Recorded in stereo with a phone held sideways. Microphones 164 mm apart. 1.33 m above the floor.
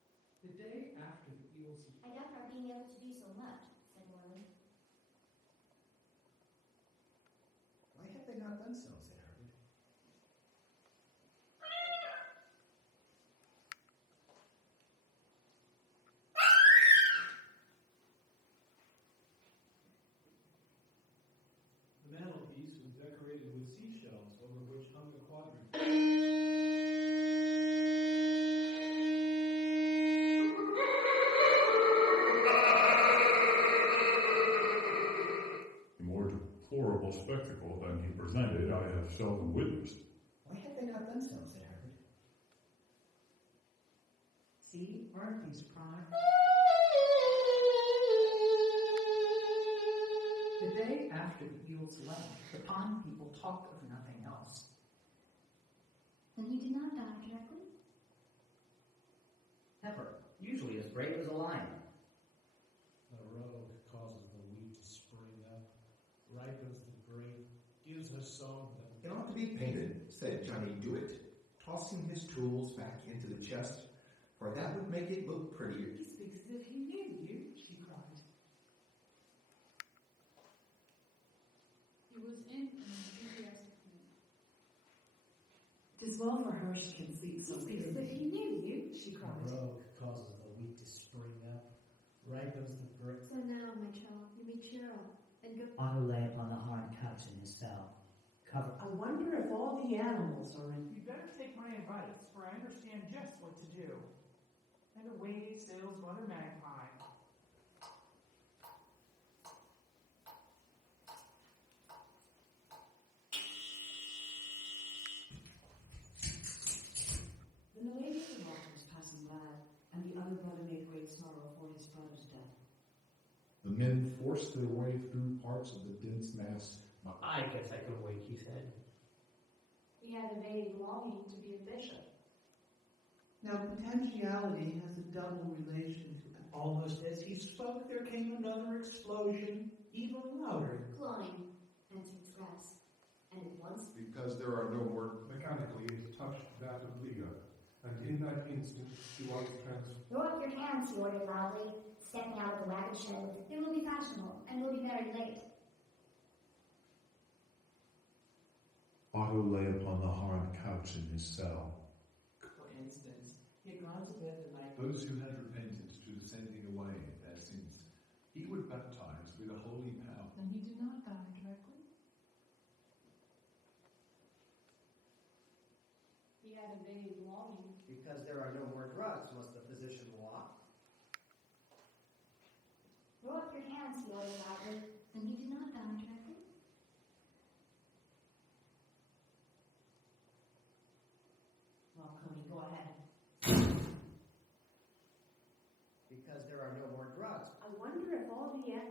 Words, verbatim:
The day after the Eagles... I doubt our being able to do so much, said Morley. Why have they not done so, said Herbert. The mantelpiece was decorated with seashells over which hung a quadrant. A more deplorable spectacle than he presented I have seldom witnessed. Why have they not done so, said Herbert. See, aren't these prime? The day after the eels left, the pond people talked of nothing else. Then he did not die directly? Never. Usually as brave as a lion. The rogue causes the wheat to spring up, ripens the grape, gives a song that... It ought to be painted, said Johnny Dewett, tossing his tools back into the chest, for that would make it look prettier. He speaks as if he knew you, she cried. He was in an enthusiastic mood. It is well for her she can sleep so clearly. But he knew you, she cried. The rogue causes the wheat to spring up, ripens the grape. So now, my child, you may cheer up and go. Arnold lay upon the hard couch in his cell. Cover. I wonder if all the animals are in. You better take my advice, for I understand just what to do. And away sails Mother Magpie. Then the lady of the rock was passing by, and the other brother made great sorrow for his brother's death. The men forced their way through parts of the dense mass. I guess I can wait, he said. He had a vague longing to be a bishop. Now, potentiality has a double relation to it. Almost as he spoke, there came another explosion, even louder. Clawing, and some threats, and at once... Because there are no more... Mechanically, it touched that of Liga, and in that instant, she was trans... Throw up your hands, he ordered loudly, stepping out of the wagon shed with... It will be fashionable, and we'll be very late. Otto lay upon the hard couch in his cell. For instance, he had gone to bed the night... Those who had repented to the sending away of their sins, he would baptize with a holy power. And he did not die directly? He had a vague longing. Because there are no more drugs, must the physician walk? Throw up your hands, he ordered loudly. And he did not die directly? Well, Coney, go ahead. Because there are no more drugs. I wonder if all the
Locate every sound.
0.4 s a woman speaking: 45° left (ahead or behind), 0.8 m
2.0 s a woman speaking: 35° left (ahead or behind), 1.2 m
7.9 s a man speaking: 20° left (ahead or behind), 0.6 m
11.6 s a cat meowing: 10° left (ahead or behind), 1.0 m
16.4 s a baby crying: 35° right (ahead or behind), 1.4 m
22.0 s a man speaking: 60° left (ahead or behind), 1.4 m
25.7 s a violin: 5° left (ahead or behind), 0.7 m
30.4 s laughter: 35° left (ahead or behind), 0.8 m
36.0 s a man speaking: 65° left (ahead or behind), 0.6 m
40.5 s a man speaking: 40° right (ahead or behind), 0.7 m
44.6 s a woman speaking: 50° left (ahead or behind), 0.7 m
46.1 s singing: 5° left (ahead or behind), 1.0 m
50.6 s a woman speaking: 10° right (ahead or behind), 1.0 m
56.4 s a woman speaking: 35° right (ahead or behind), 1.2 m
59.8 s a man speaking: 65° left (ahead or behind), 0.9 m
63.1 s a man speaking: 40° left (ahead or behind), 0.6 m
69.0 s a man speaking: 15° right (ahead or behind), 1.2 m
76.0 s a woman speaking: 70° left (ahead or behind), 1.4 m
82.1 s a woman speaking: 30° right (ahead or behind), 0.6 m
86.0 s a woman speaking: 15° left (ahead or behind), 1.0 m
87.5 s a woman speaking: 20° left (ahead or behind), 0.8 m
89.2 s a man speaking: 60° right (ahead or behind), 0.8 m
93.2 s a woman speaking: 55° left (ahead or behind), 0.6 m
95.8 s a man speaking: 65° left (ahead or behind), 0.7 m
98.8 s a woman speaking: 15° left (ahead or behind), 1.2 m
100.9 s a woman speaking: 5° left (ahead or behind), 0.8 m
107.0 s a running tap: 10° right (ahead or behind), 1.3 m
113.3 s a bell: 40° left (ahead or behind), 1.5 m
115.3 s tearing paper: 20° left (ahead or behind), 1.7 m
117.7 s a woman speaking: 55° left (ahead or behind), 1.4 m
123.6 s a man speaking: 65° left (ahead or behind), 1.1 m
127.2 s a woman speaking: 30° left (ahead or behind), 0.9 m
130.0 s a woman speaking: 20° left (ahead or behind), 1.4 m
133.4 s a woman speaking: 20° right (ahead or behind), 0.8 m
136.5 s a man speaking: 15° left (ahead or behind), 1.3 m
140.9 s a woman speaking: 30° right (ahead or behind), 1.1 m
143.9 s a man speaking: centre (ahead or behind), 0.7 m
145.2 s a man speaking: 35° right (ahead or behind), 0.9 m
150.1 s a woman speaking: 25° right (ahead or behind), 0.7 m
153.5 s a woman speaking: 50° left (ahead or behind), 1.4 m
159.1 s a man speaking: 70° left (ahead or behind), 0.5 m
162.6 s a woman speaking: 25° left (ahead or behind), 1.5 m
164.8 s a man speaking: 10° right (ahead or behind), 0.9 m
170.4 s a woman speaking: 20° left (ahead or behind), 0.6 m
176.4 s a woman speaking: 55° left (ahead or behind), 1.4 m
177.9 s a man speaking: 55° left (ahead or behind), 0.6 m
183.2 s a woman speaking: 40° left (ahead or behind), 1.3 m
185.1 s a woman speaking: 35° left (ahead or behind), 1.4 m
191.9 s a woman speaking: 35° left (ahead or behind), 1.3 m
193.4 s a camera shutter: 35° right (ahead or behind), 0.7 m
196.1 s a man speaking: 55° left (ahead or behind), 0.5 m
197.6 s a woman speaking: 10° right (ahead or behind), 0.8 m